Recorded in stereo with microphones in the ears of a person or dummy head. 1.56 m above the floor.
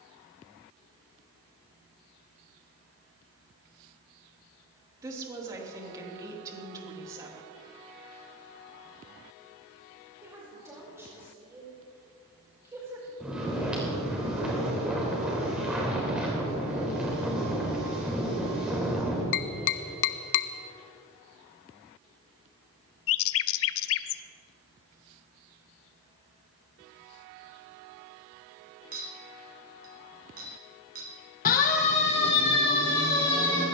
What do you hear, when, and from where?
5.0 s a woman speaking: 20° right (ahead or behind), 3 m
10.2 s a woman speaking: 15° right (ahead or behind), 5 m
13.2 s snoring: 5° right (ahead or behind), 3.5 m
19.3 s tapping: 60° left (ahead or behind), 0.6 m
23.1 s a bird: 75° left (ahead or behind), 0.6 m
28.9 s a clink: 45° right (ahead or behind), 1.8 m
31.4 s a siren: 50° left (ahead or behind), 2 m; by 33.6 s 20° left (ahead or behind), 5 m